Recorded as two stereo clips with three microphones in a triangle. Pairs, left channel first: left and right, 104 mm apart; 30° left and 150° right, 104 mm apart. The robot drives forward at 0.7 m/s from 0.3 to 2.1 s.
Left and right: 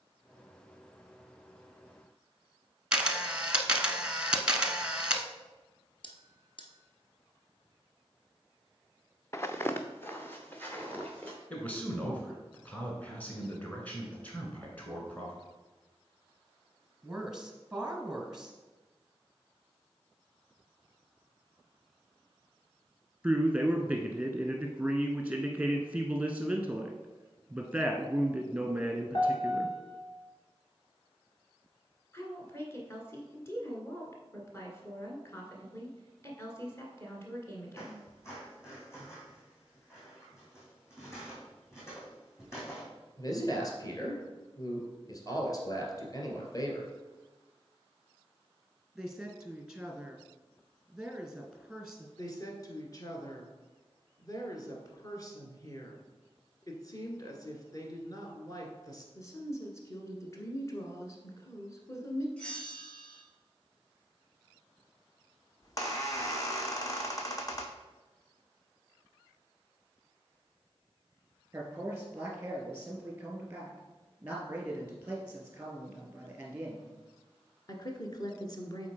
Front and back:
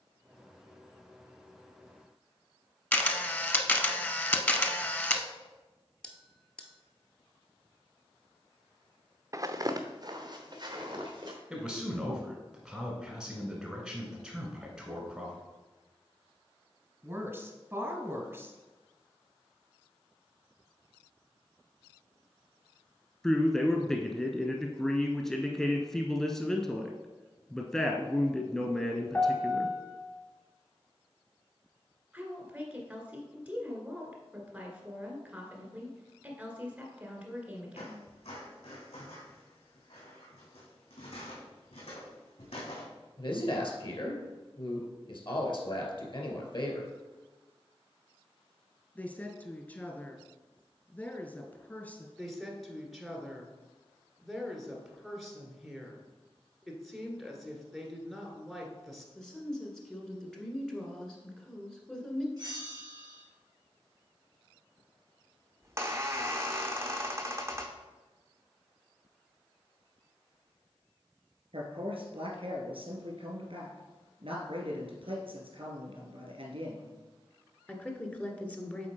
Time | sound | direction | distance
2.9 | a camera shutter | 20° right | 0.7 m
6.0 | a bell | 110° left | 1.0 m
9.3 | footsteps | 155° left | 0.5 m
11.5 | a man speaking | 135° left | 1.5 m
17.0 | a woman speaking | 160° right | 1.1 m
23.2 | a man speaking | 45° right | 1.1 m
29.1 | a piano | 95° left | 1.3 m
32.1 | a woman speaking | 140° left | 1.8 m
37.8 | a squeak | 30° left | 3 m
43.2 | a man speaking | 45° left | 2 m
49.0 | a woman speaking | 15° right | 1.2 m
52.2 | a woman speaking | 120° left | 1.6 m
59.1 | a woman speaking | 105° left | 1.3 m
62.4 | a bell | 170° left | 3 m
65.6 | a squeak | 145° left | 1.1 m
71.5 | a man speaking | 160° right | 2.5 m
77.7 | a woman speaking | 95° left | 1.3 m